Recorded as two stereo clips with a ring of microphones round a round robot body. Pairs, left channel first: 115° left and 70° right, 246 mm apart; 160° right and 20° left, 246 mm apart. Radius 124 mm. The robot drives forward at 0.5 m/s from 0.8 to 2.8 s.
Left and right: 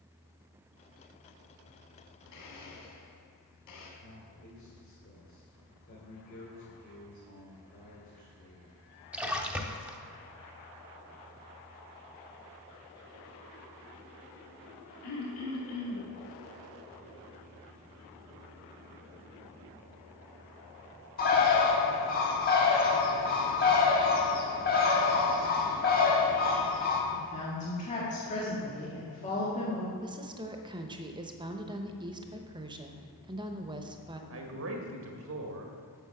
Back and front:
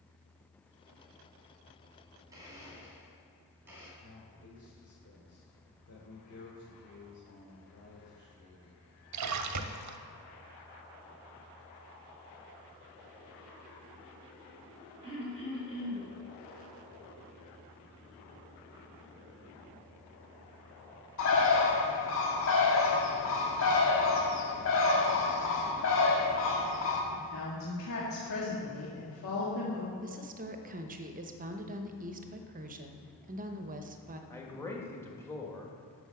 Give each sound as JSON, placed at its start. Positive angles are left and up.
{"t": 2.3, "sound": "a blender", "azimuth_deg": 100, "distance_m": 2.5}
{"t": 4.0, "sound": "a man speaking", "azimuth_deg": 160, "distance_m": 2.5}
{"t": 9.1, "sound": "a splash", "azimuth_deg": 20, "distance_m": 0.7}
{"t": 15.0, "sound": "throat clearing", "azimuth_deg": 90, "distance_m": 4.0}
{"t": 21.2, "sound": "a bird", "azimuth_deg": 165, "distance_m": 1.6}
{"t": 27.1, "sound": "a woman speaking", "azimuth_deg": 170, "distance_m": 1.7}
{"t": 30.0, "sound": "a woman speaking", "azimuth_deg": -5, "distance_m": 0.8}
{"t": 34.3, "sound": "a man speaking", "azimuth_deg": -80, "distance_m": 1.6}